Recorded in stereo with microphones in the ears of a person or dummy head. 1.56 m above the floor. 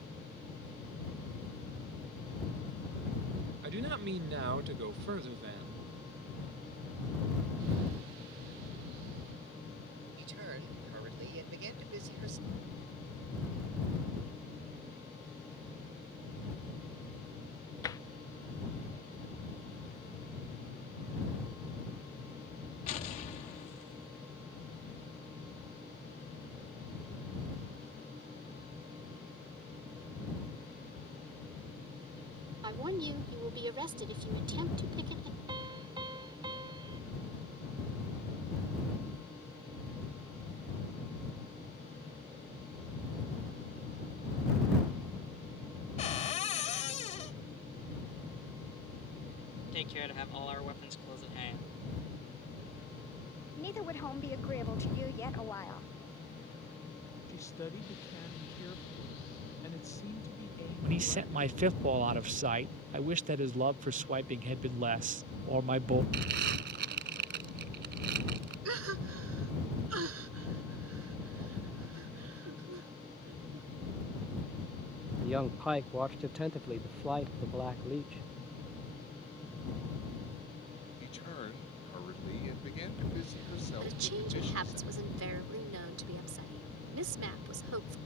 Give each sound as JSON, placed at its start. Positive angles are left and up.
{"t": 3.6, "sound": "a man speaking", "side_deg": -60}
{"t": 10.2, "sound": "a man speaking", "side_deg": -70}
{"t": 17.8, "sound": "tapping", "side_deg": 20}
{"t": 22.9, "sound": "an explosion", "side_deg": 45}
{"t": 32.6, "sound": "a woman speaking", "side_deg": -25}
{"t": 35.5, "sound": "a piano", "side_deg": -25}
{"t": 46.0, "sound": "a cupboard door", "side_deg": 40}
{"t": 49.7, "sound": "a man speaking", "side_deg": 35}
{"t": 53.6, "sound": "a woman speaking", "side_deg": 15}
{"t": 57.3, "sound": "a woman speaking", "side_deg": 20}
{"t": 60.8, "sound": "a man speaking", "side_deg": -40}
{"t": 66.1, "sound": "crumpling", "side_deg": -60}
{"t": 68.7, "sound": "a gasp", "side_deg": -90}
{"t": 75.2, "sound": "a man speaking", "side_deg": 0}
{"t": 81.0, "sound": "a man speaking", "side_deg": 30}
{"t": 83.8, "sound": "a woman speaking", "side_deg": -80}